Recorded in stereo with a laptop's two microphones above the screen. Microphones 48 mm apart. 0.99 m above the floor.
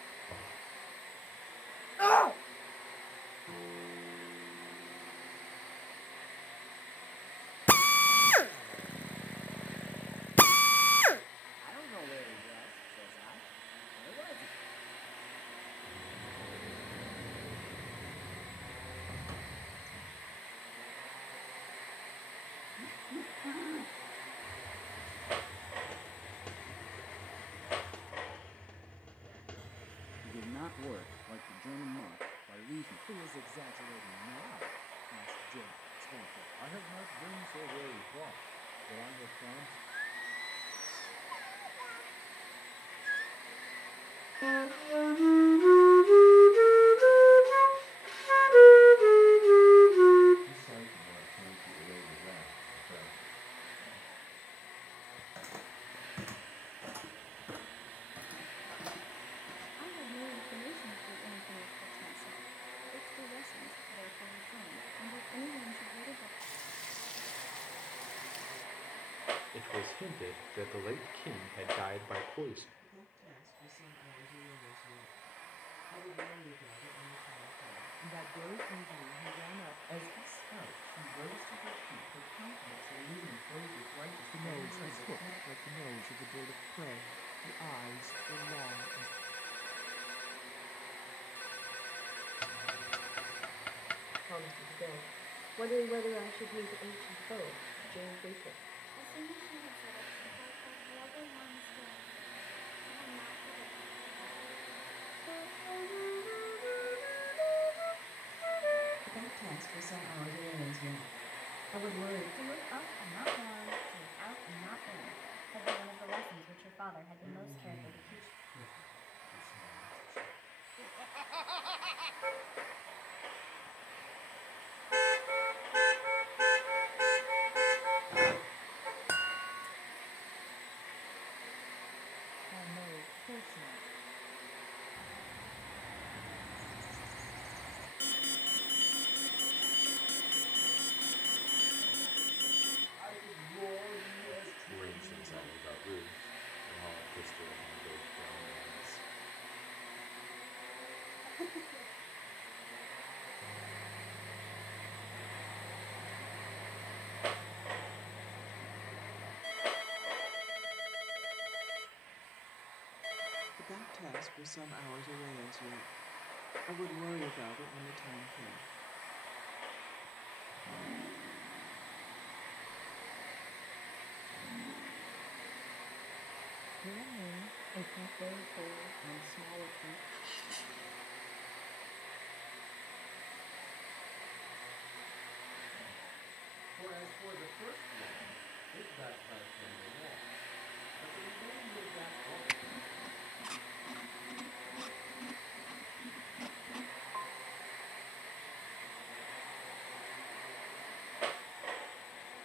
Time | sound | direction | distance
0.3 | knocking | 80° left | 3 m
2.0 | a shout | 35° left (ahead or behind) | 0.7 m
3.5 | a guitar | 75° right (ahead or behind) | 10 m
7.7 | a drill | 40° left (ahead or behind) | 0.5 m
11.6 | a man speaking | 55° left (ahead or behind) | 2 m
15.9 | a sliding door | 80° right | 2 m
22.8 | laughter | 70° right (ahead or behind) | 2.5 m
24.4 | a hiss | 25° left (ahead or behind) | 1.7 m
30.2 | a man speaking | 25° right (ahead or behind) | 1.0 m
33.1 | a man speaking | 65° right (ahead or behind) | 1.3 m
36.6 | a man speaking | 45° right (ahead or behind) | 1.4 m
39.9 | singing | 20° left (ahead or behind) | 1.8 m
44.4 | a flute | 5° left (ahead or behind) | 1.5 m
50.5 | a man speaking | 60° right (ahead or behind) | 5.5 m
55.2 | footsteps | 70° right (ahead or behind) | 2.5 m
59.8 | a woman speaking | 65° left (ahead or behind) | 2 m
66.4 | frying | 20° left (ahead or behind) | 4 m
69.5 | a man speaking | 35° right (ahead or behind) | 3 m
72.8 | a woman speaking | 80° right | 9.5 m
78.0 | a woman speaking | 40° right (ahead or behind) | 1.1 m
79.9 | a woman speaking | 45° right (ahead or behind) | 4.5 m
84.3 | a man speaking | 60° left (ahead or behind) | 0.8 m
88.1 | a ringtone | 45° left (ahead or behind) | 3.5 m
92.4 | ticking | 30° left (ahead or behind) | 0.8 m
94.3 | a woman speaking | 20° left (ahead or behind) | 4.5 m
99.0 | a woman speaking | 30° right (ahead or behind) | 5 m
105.3 | a flute | 85° left | 1.7 m
109.1 | a woman speaking | 65° right (ahead or behind) | 6 m
112.3 | a woman speaking | 30° right (ahead or behind) | 7 m
117.2 | a man speaking | 80° right | 8.5 m
120.8 | laughter | 25° right (ahead or behind) | 0.7 m
122.2 | a car horn | 70° right (ahead or behind) | 3.5 m
129.1 | a chime | 55° right (ahead or behind) | 0.8 m
132.5 | a woman speaking | 75° right (ahead or behind) | 1.1 m
135.0 | a bird | 85° right | 3 m
138.0 | an alarm | 50° left (ahead or behind) | 1.2 m
143.0 | a man speaking | 75° right (ahead or behind) | 7 m
144.7 | a man speaking | 75° left (ahead or behind) | 3 m
151.2 | laughter | 10° left (ahead or behind) | 2 m
153.4 | a microwave | 65° right (ahead or behind) | 4.5 m
159.4 | a ringtone | 30° right (ahead or behind) | 6.5 m
163.6 | a woman speaking | 10° right (ahead or behind) | 2.5 m
170.5 | dripping | 50° right (ahead or behind) | 8.5 m
176.8 | a woman speaking | 15° left (ahead or behind) | 0.7 m
178.2 | a woman speaking | 30° right (ahead or behind) | 1.4 m
180.1 | a sneeze | 20° right (ahead or behind) | 6.5 m
186.8 | a man speaking | 75° right (ahead or behind) | 7 m
192.5 | a squeak | 15° right (ahead or behind) | 0.6 m
197.1 | a piano | 60° right (ahead or behind) | 1.5 m